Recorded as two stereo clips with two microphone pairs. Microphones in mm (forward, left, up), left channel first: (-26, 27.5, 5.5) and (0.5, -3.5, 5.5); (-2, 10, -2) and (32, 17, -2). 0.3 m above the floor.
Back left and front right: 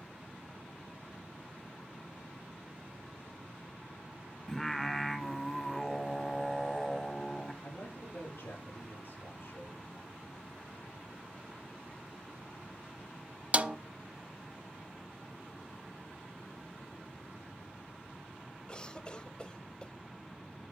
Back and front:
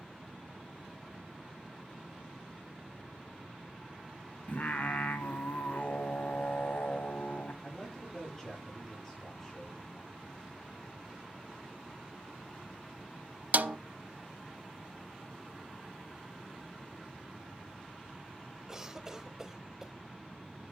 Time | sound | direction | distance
4.5 | singing | 150° right | 1.2 m
7.6 | a man speaking | 120° left | 7 m
13.5 | a snare drum | 5° right | 0.7 m
18.7 | a cough | 75° left | 1.1 m